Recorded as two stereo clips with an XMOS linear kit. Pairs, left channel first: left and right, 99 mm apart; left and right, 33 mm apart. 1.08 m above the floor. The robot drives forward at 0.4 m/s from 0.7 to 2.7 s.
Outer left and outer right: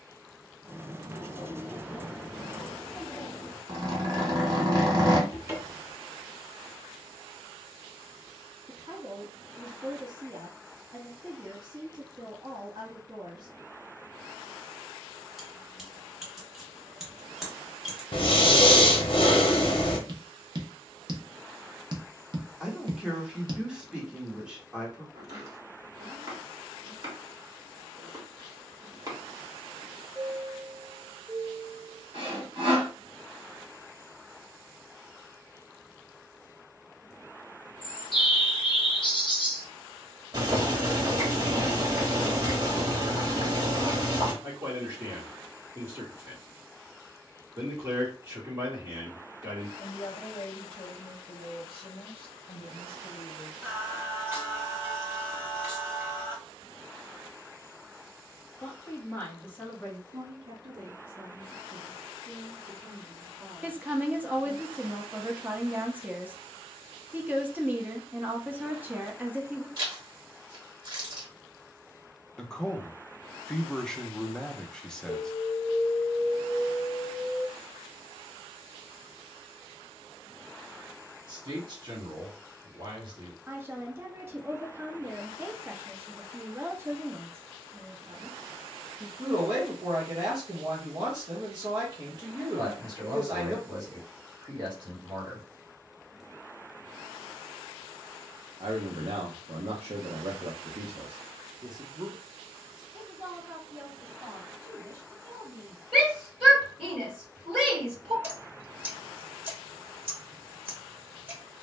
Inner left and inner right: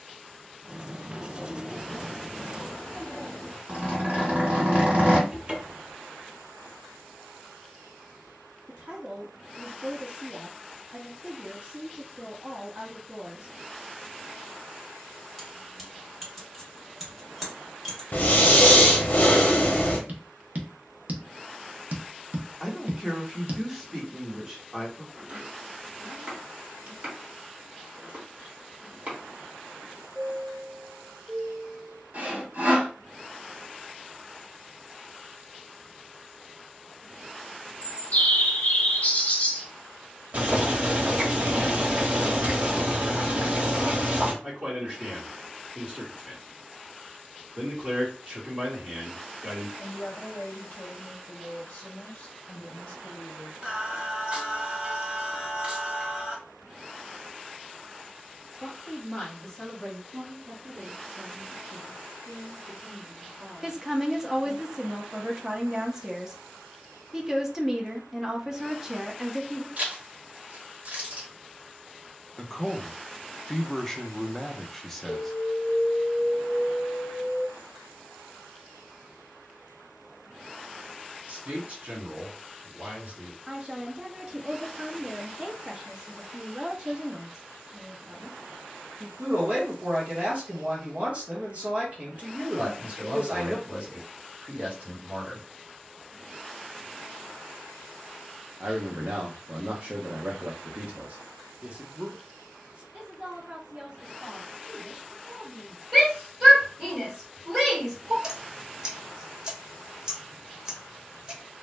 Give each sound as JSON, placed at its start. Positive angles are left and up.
{"t": 1.0, "sound": "footsteps", "side_deg": -35, "distance_m": 1.4}
{"t": 3.7, "sound": "a zipper", "side_deg": -40, "distance_m": 1.7}
{"t": 5.3, "sound": "a cupboard door", "side_deg": -30, "distance_m": 0.6}
{"t": 8.7, "sound": "a woman speaking", "side_deg": -40, "distance_m": 1.6}
{"t": 15.4, "sound": "keys jangling", "side_deg": 0, "distance_m": 1.1}
{"t": 18.1, "sound": "breathing", "side_deg": 55, "distance_m": 0.7}
{"t": 20.1, "sound": "tapping", "side_deg": -45, "distance_m": 0.6}
{"t": 22.6, "sound": "a woman speaking", "side_deg": -5, "distance_m": 1.2}
{"t": 25.1, "sound": "chopping", "side_deg": -35, "distance_m": 1.2}
{"t": 30.1, "sound": "a chime", "side_deg": -20, "distance_m": 0.9}
{"t": 32.1, "sound": "sawing", "side_deg": -55, "distance_m": 1.1}
{"t": 37.8, "sound": "a bird", "side_deg": 55, "distance_m": 0.7}
{"t": 40.3, "sound": "boiling", "side_deg": -45, "distance_m": 1.2}
{"t": 44.4, "sound": "a man speaking", "side_deg": -25, "distance_m": 1.3}
{"t": 49.8, "sound": "a woman speaking", "side_deg": 50, "distance_m": 0.8}
{"t": 53.6, "sound": "singing", "side_deg": -25, "distance_m": 1.1}
{"t": 58.6, "sound": "a woman speaking", "side_deg": 20, "distance_m": 1.2}
{"t": 60.1, "sound": "a woman speaking", "side_deg": -50, "distance_m": 0.7}
{"t": 63.6, "sound": "a woman speaking", "side_deg": -15, "distance_m": 0.7}
{"t": 69.8, "sound": "a zipper", "side_deg": -45, "distance_m": 1.1}
{"t": 72.4, "sound": "a man speaking", "side_deg": 10, "distance_m": 0.6}
{"t": 75.1, "sound": "an alarm", "side_deg": 20, "distance_m": 0.5}
{"t": 81.3, "sound": "a man speaking", "side_deg": -45, "distance_m": 1.5}
{"t": 83.5, "sound": "a woman speaking", "side_deg": -25, "distance_m": 0.9}
{"t": 89.0, "sound": "a man speaking", "side_deg": -40, "distance_m": 0.9}
{"t": 92.6, "sound": "a man speaking", "side_deg": -40, "distance_m": 1.4}
{"t": 98.6, "sound": "a man speaking", "side_deg": -60, "distance_m": 0.5}
{"t": 101.6, "sound": "a man speaking", "side_deg": -40, "distance_m": 0.8}
{"t": 102.9, "sound": "a woman speaking", "side_deg": -25, "distance_m": 1.2}
{"t": 105.9, "sound": "a shout", "side_deg": -5, "distance_m": 1.4}
{"t": 108.2, "sound": "dripping", "side_deg": -20, "distance_m": 0.8}